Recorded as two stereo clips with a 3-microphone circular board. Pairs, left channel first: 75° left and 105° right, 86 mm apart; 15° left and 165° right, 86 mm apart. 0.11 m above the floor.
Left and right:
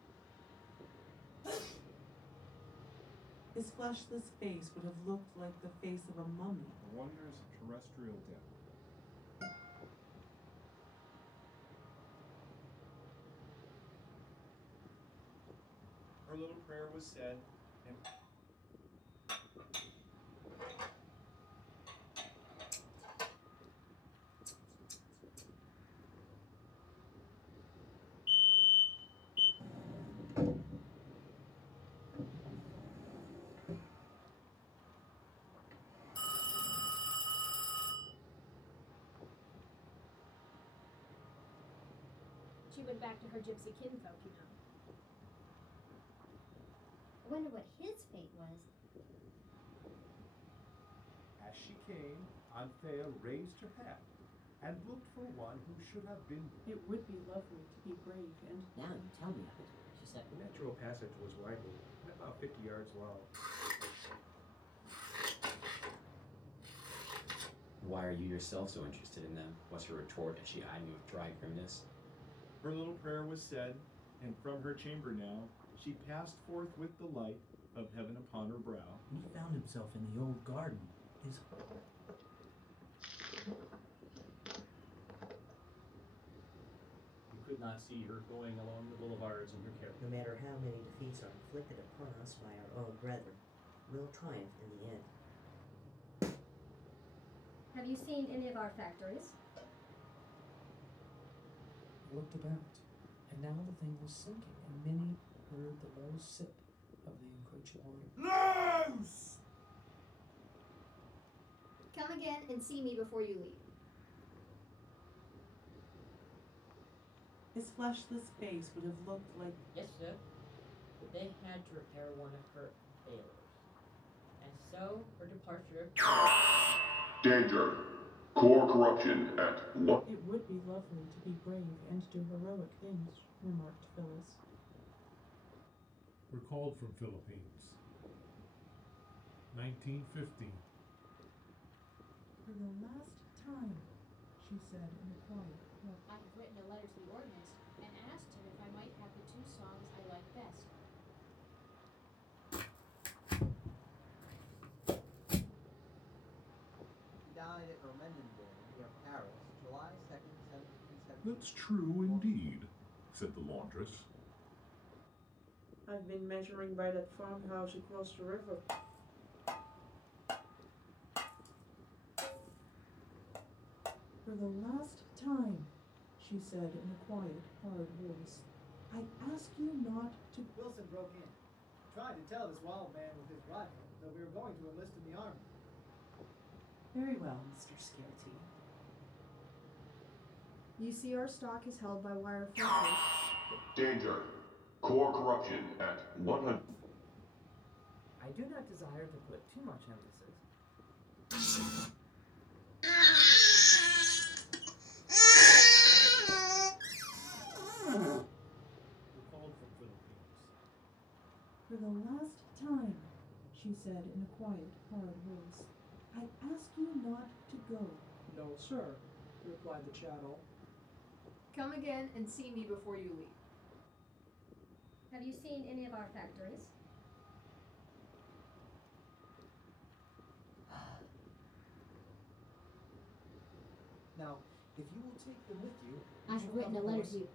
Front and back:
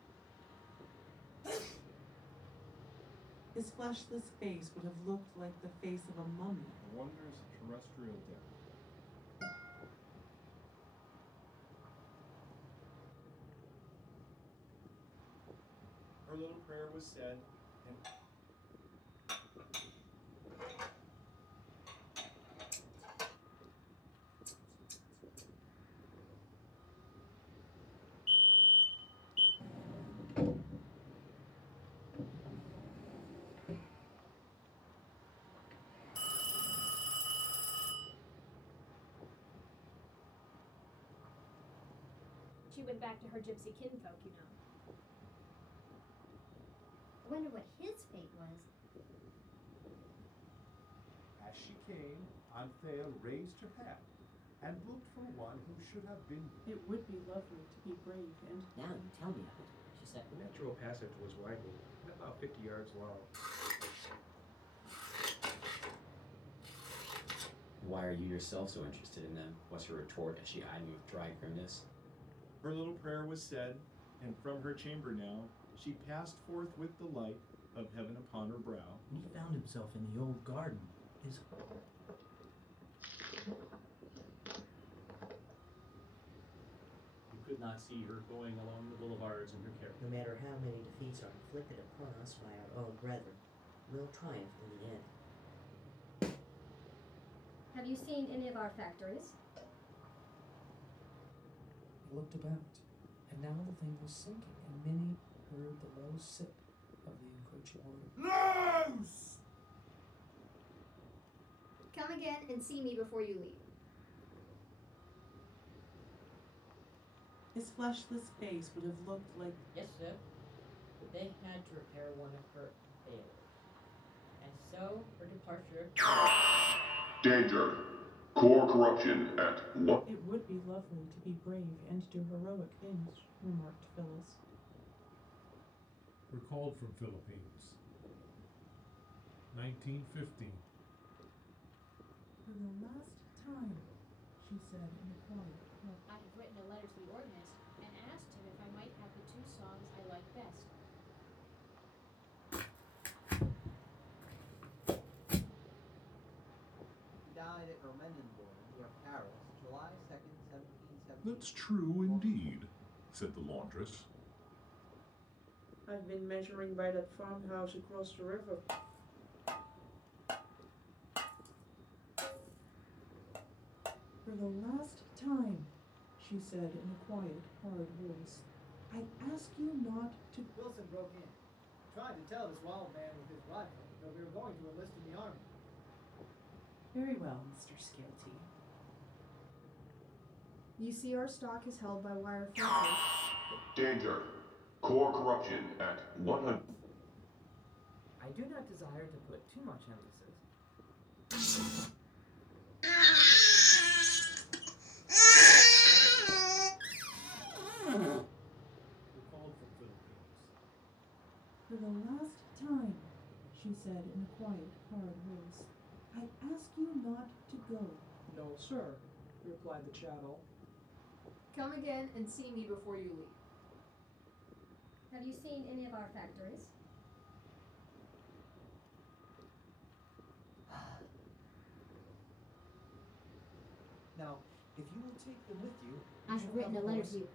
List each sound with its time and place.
1.4 s a sneeze: 95° left, 2.5 m
3.5 s a woman speaking: 115° left, 2.0 m
6.8 s a man speaking: 50° right, 2 m
9.4 s a guitar: 60° right, 1.4 m
16.3 s a man speaking: 155° left, 1.8 m
18.0 s dishes clattering: 105° left, 3 m
22.7 s scissors: 125° left, 2.5 m
28.3 s a fire alarm: 80° right, 2 m
29.6 s a sliding door: 60° right, 0.6 m
36.1 s a phone ringing: 100° left, 3 m
42.7 s a woman speaking: 95° left, 3 m
47.2 s a woman speaking: 100° left, 2.5 m
51.4 s a man speaking: 30° left, 1.3 m
56.7 s a woman speaking: 105° right, 1.2 m
58.8 s a man speaking: 105° left, 3 m
60.3 s a man speaking: 70° left, 1.2 m
63.3 s scissors: 70° right, 1.7 m
67.8 s a man speaking: 120° right, 1.8 m
72.6 s a man speaking: 105° left, 1.2 m
79.1 s a man speaking: 70° left, 1.3 m
81.5 s a splash: 160° right, 0.6 m
87.3 s a man speaking: 100° left, 3 m
90.0 s a man speaking: 135° right, 1.3 m
96.2 s a snare drum: 60° right, 0.7 m
97.7 s a woman speaking: 70° left, 1.8 m
99.6 s a cowbell: 100° left, 3.5 m
102.0 s a man speaking: 70° right, 2 m
108.2 s a shout: 120° right, 1.9 m
111.9 s a woman speaking: 90° right, 2.0 m
117.5 s a woman speaking: 75° right, 1.2 m
119.7 s a man speaking: 125° left, 2 m
126.0 s an alarm: 115° right, 1.4 m
130.1 s a woman speaking: 115° left, 2.5 m
136.3 s a man speaking: 45° left, 1.2 m
142.5 s a woman speaking: 30° right, 1.3 m
146.1 s a woman speaking: 120° left, 2.5 m
152.5 s tearing paper: 85° left, 0.9 m
157.2 s a man speaking: 125° left, 3 m
161.2 s a man speaking: 95° left, 1.1 m
165.9 s a woman speaking: 85° right, 1.3 m
168.7 s tapping: 130° left, 0.7 m
174.3 s a woman speaking: 100° left, 1.7 m
180.6 s a man speaking: 115° right, 1.8 m
186.9 s a woman speaking: 115° right, 1.3 m
190.8 s a woman speaking: 40° left, 1.6 m
192.6 s an alarm: 110° left, 3 m
196.7 s a snare drum: 120° left, 3.5 m
198.2 s a man speaking: 50° left, 1.1 m
201.3 s a camera shutter: 105° left, 2.5 m
202.8 s a baby crying: 55° left, 0.6 m
206.8 s a cupboard door: 105° right, 0.5 m
209.1 s a man speaking: 115° right, 2 m
211.7 s a woman speaking: 130° left, 2.5 m
218.3 s a woman speaking: 120° right, 1.2 m
221.5 s a woman speaking: 155° left, 1.3 m
225.1 s a woman speaking: 155° left, 1.5 m
230.7 s breathing: 100° left, 3.5 m
234.2 s a man speaking: 100° left, 2.5 m
236.3 s a woman speaking: 85° left, 2.5 m